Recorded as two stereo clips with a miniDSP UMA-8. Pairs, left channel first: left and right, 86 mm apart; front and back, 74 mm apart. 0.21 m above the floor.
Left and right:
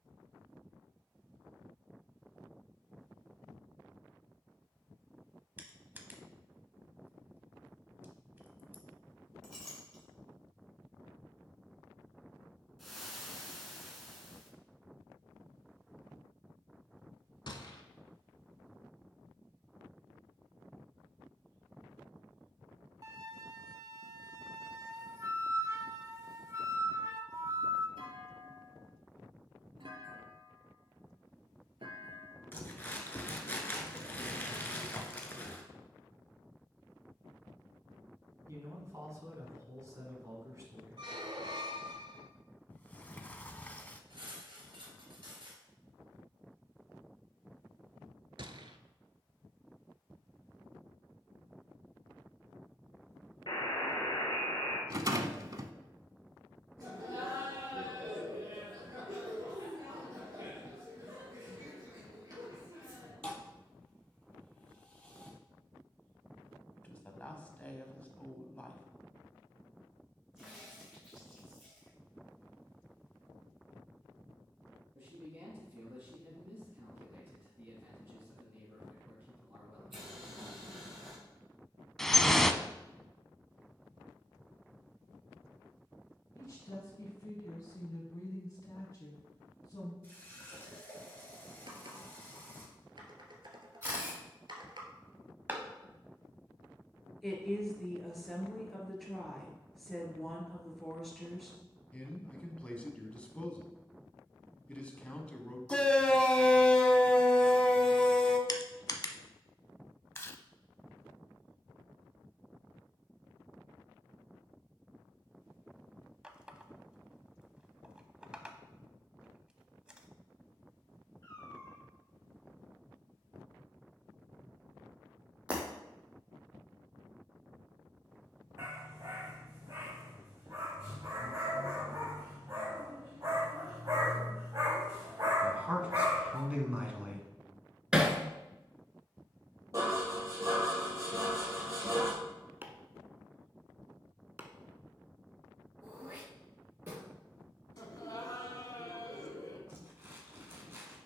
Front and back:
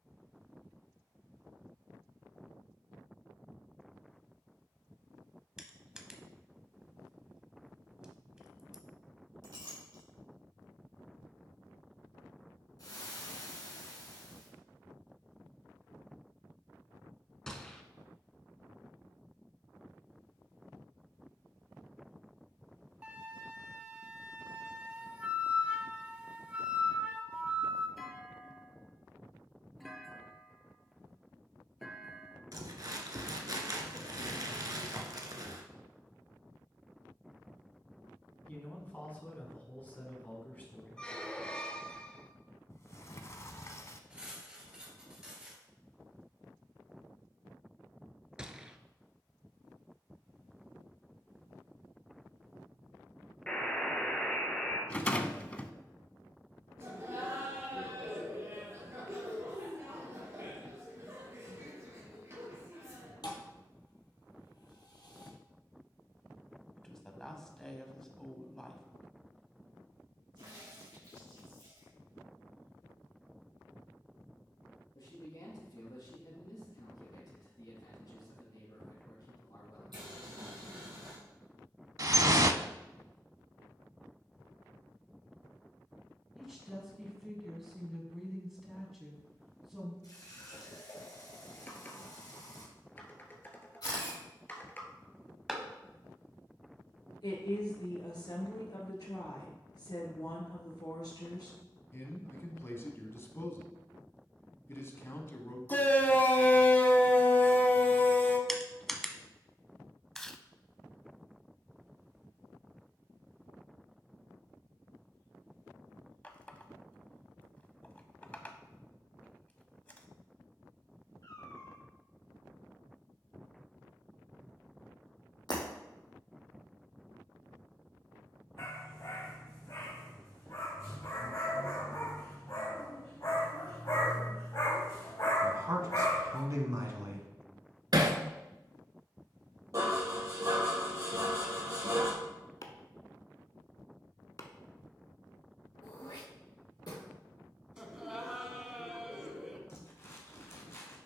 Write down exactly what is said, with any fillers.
Do you know what falsehood of the whole set of vulgar stories? Last day of his whole life. She began to feel that she had miscalculated the advantages of a neighborhood where people are well known. Each dusky figure seemed a breathing statue, so... It is the assembly of the tribe, said one of the foresters. And I can place at your disposal. It is Count Oro... mightily.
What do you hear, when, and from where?
5.6 s crushing: 110° right, 1.0 m
9.4 s a clink: 175° left, 4 m
12.8 s frying: straight ahead, 2.5 m
17.5 s a gunshot: 80° left, 1.0 m
23.0 s a flute: 115° right, 0.8 m
28.0 s a clunk: 95° right, 1.2 m
32.5 s crumpling: 155° left, 1.3 m
38.5 s a man speaking: 60° right, 2 m
41.0 s a squeak: 75° right, 0.8 m
42.7 s a sliding door: 25° left, 0.7 m
44.1 s cutlery clinking: 105° right, 2.5 m
48.4 s a gunshot: 105° right, 0.6 m
53.5 s a buzzer: 75° left, 1.8 m
54.9 s a rattle: 65° right, 0.7 m
56.8 s laughter: 130° right, 4 m
63.2 s a thud: 15° left, 1.9 m
66.8 s a woman speaking: 70° left, 1.2 m
70.3 s a crack: straight behind, 4.5 m
75.0 s a man speaking: 30° right, 4 m
79.9 s boiling: straight behind, 4 m
82.0 s dripping: 175° left, 0.5 m
86.4 s a woman speaking: 95° left, 1.7 m
90.0 s a running tap: 25° left, 2.5 m
91.7 s typing on a keyboard: 65° right, 1.5 m
93.8 s a camera shutter: 35° right, 4.5 m
95.5 s a clap: 95° right, 1.4 m
97.2 s a woman speaking: straight ahead, 3 m
101.9 s a man speaking: 25° left, 1.3 m
105.7 s a shout: 25° left, 1.2 m
108.5 s crushing: 85° left, 0.9 m
110.2 s chewing: 75° left, 0.6 m
116.2 s a running tap: 30° right, 0.8 m
121.2 s a cat meowing: 35° left, 4 m
125.5 s breaking glass: 15° right, 2.5 m
128.6 s a dog barking: 40° right, 4 m
135.4 s a man speaking: 160° right, 1.7 m
137.9 s hammering: 170° right, 1.2 m
139.7 s dishes clattering: 140° right, 4 m
142.6 s chopping: 30° right, 0.9 m
145.8 s throat clearing: 25° right, 3.5 m
147.8 s laughter: 100° left, 1.6 m
149.7 s crumpling: 35° right, 2.0 m